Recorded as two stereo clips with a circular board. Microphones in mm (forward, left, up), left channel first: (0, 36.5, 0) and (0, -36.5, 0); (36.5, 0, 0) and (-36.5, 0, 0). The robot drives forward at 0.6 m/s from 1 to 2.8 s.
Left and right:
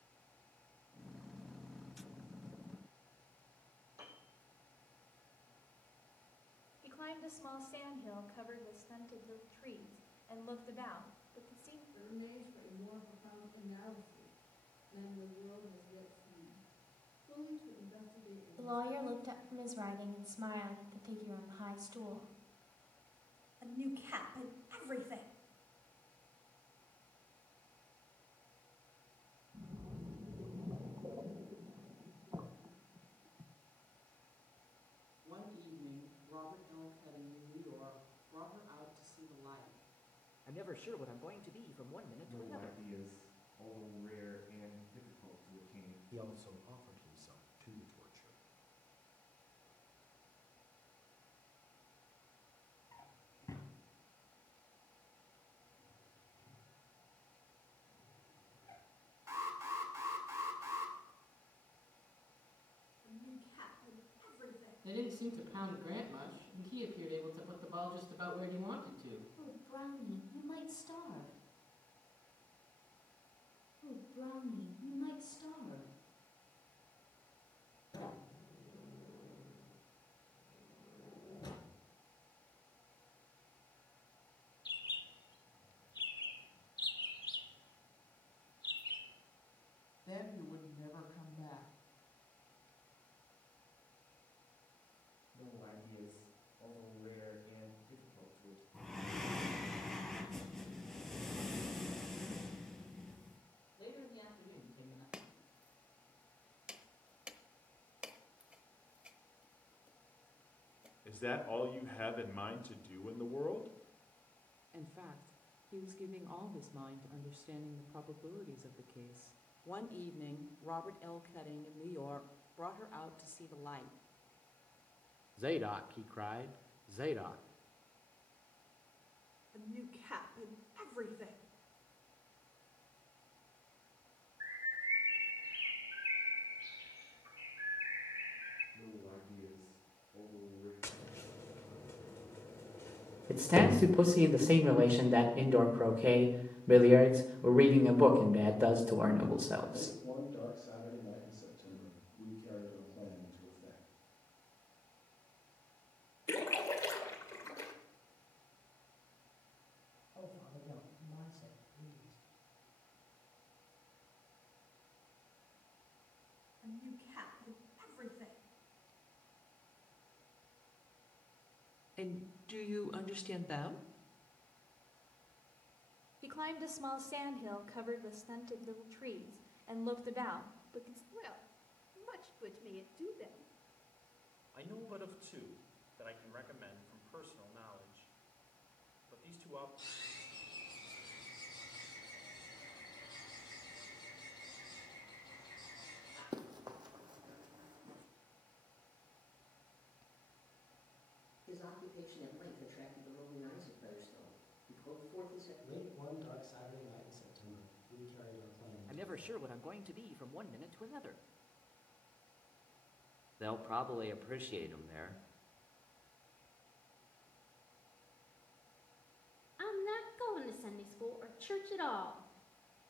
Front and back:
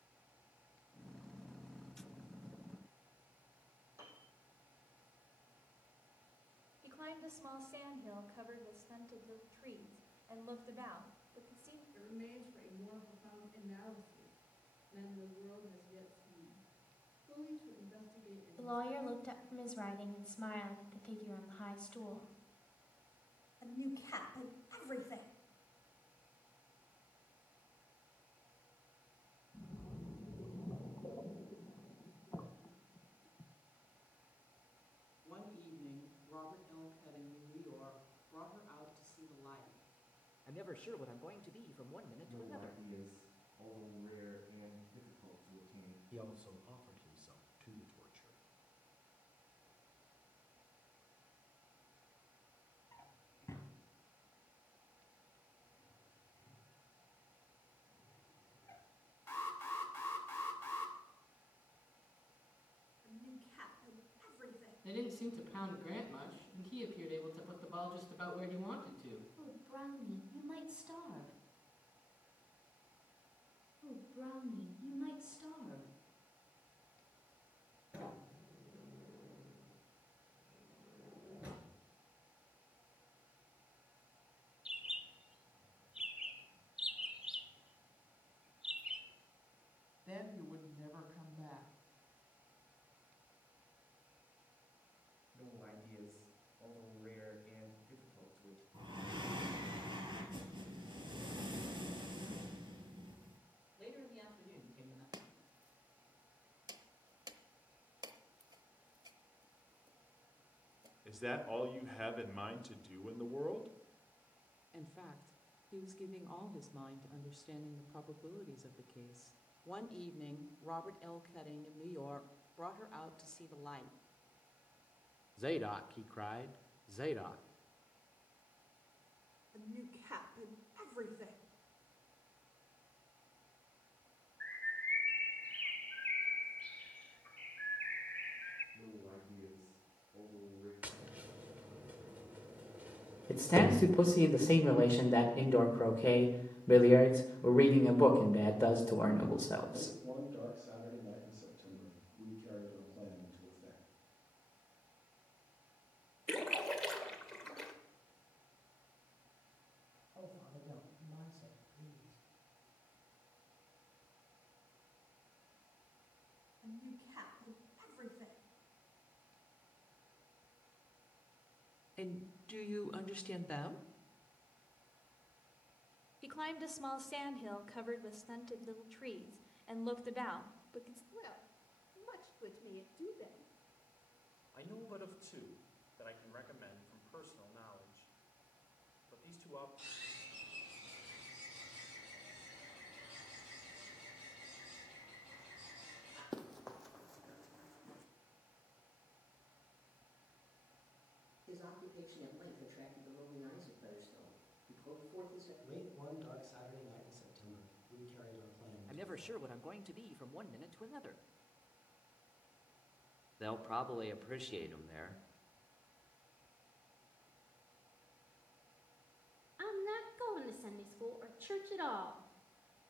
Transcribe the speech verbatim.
He climbed a small sandhill covered with stunted trees and looked about, but the sea remains for a more profound analysis than the world has yet seen. Fully to investigate. The lawyer looked up from his writing and smiled at the figure on the high stool. A new cap and everything. One evening, Robert L. Cutting in New York brought her out to see the light. I'm never sure what I'm going to be from one minute to no another. Ideas, although rare and difficult to attain. He also offered himself to the torture. A new cap and everything. They didn't seem to pound Grant much, and he appeared able to put the ball just about where he wanted to. Oh, Brownie, you might starve. Oh, Brownie, you might starve. Then you would never come back. No ideas, although rare and difficult to Later in the afternoon came the night. Is that all you have in mind to do in the world? In fact, he was giving all his mind to understanding the probabilities of the case. One evening, Robert L. Cutting of New York brought her out to see the light. Zadok, he cried, Zadok. A new cap and everything. No ideas, It stands to pussy in the same relation that indoor croquet, billiards, or reading a book in bed does to our noble selves. One dark Saturday night in September, we carried our plan into effect. Oh, Father, don't. Mindset, please. A new cap and everything. And do you understand them? He climbed a small sandhill covered with stunted little trees and looked about, but well, much good may it do them. I know but of two that I can recommend from personal knowledge, but these two up. His occupation at length attracted the rolling eyes of Featherstone. He pulled forth his head. Late one dark Saturday night in September, we carried our plan. I'm never sure what I'm going to be from one minute to another. They'll probably appreciate him there. I'm not going to Sunday school or church at all.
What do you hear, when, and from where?
4.0 s a piano: 125° right, 3 m
6.8 s a woman speaking: 135° left, 1.7 m
11.9 s a woman speaking: 95° left, 7 m
18.6 s a woman speaking: 75° right, 2 m
23.6 s a woman speaking: 40° right, 2.5 m
29.5 s a splash: 55° right, 1.3 m
35.2 s a woman speaking: 75° right, 3.5 m
40.5 s a man speaking: 60° left, 0.9 m
42.3 s a man speaking: 150° left, 3.5 m
46.1 s a man speaking: 110° right, 2 m
52.9 s a drawer: 50° left, 2.5 m
59.3 s an alarm: 55° right, 3 m
63.0 s a woman speaking: 90° left, 5 m
64.8 s a man speaking: 90° right, 4.5 m
69.4 s a woman speaking: 105° left, 3.5 m
73.8 s a woman speaking: 100° left, 6 m
77.9 s a sliding door: 105° left, 4 m
84.7 s a bird: 100° left, 1.3 m
90.1 s a woman speaking: 110° left, 3 m
95.3 s a man speaking: 90° left, 8 m
98.7 s breathing: 175° left, 2.5 m
103.8 s a man speaking: 95° left, 9.5 m
105.1 s chopping: 165° right, 1.0 m
111.0 s a man speaking: 100° left, 1.3 m
114.7 s a woman speaking: 90° right, 0.9 m
119.7 s a woman speaking: 70° left, 1.0 m
125.4 s a man speaking: 65° right, 0.7 m
129.5 s a woman speaking: 150° right, 1.3 m
134.4 s a bird: 70° right, 1.4 m
138.7 s a man speaking: 120° left, 6.5 m
140.8 s tapping: 120° left, 1.2 m
143.3 s a man speaking: 45° right, 1.6 m
149.7 s a man speaking: 110° left, 9.5 m
156.3 s a splash: 80° left, 2.0 m
160.2 s a man speaking: 130° left, 9 m
166.6 s a woman speaking: 140° right, 4 m
172.0 s a woman speaking: 45° left, 1.1 m
176.2 s a woman speaking: 85° right, 1.0 m
181.1 s a woman speaking: 15° right, 1.1 m
184.5 s a man speaking: 40° right, 1.7 m
189.8 s a bird: 100° left, 7.5 m
196.3 s running footsteps: 85° right, 1.0 m; by 198.1 s 90° right, 2.0 m
201.5 s a man speaking: 135° left, 7.5 m
205.6 s a man speaking: 80° left, 4 m
208.9 s a man speaking: 110° right, 0.7 m
213.4 s a man speaking: 95° right, 0.9 m
219.6 s a woman speaking: 140° left, 1.0 m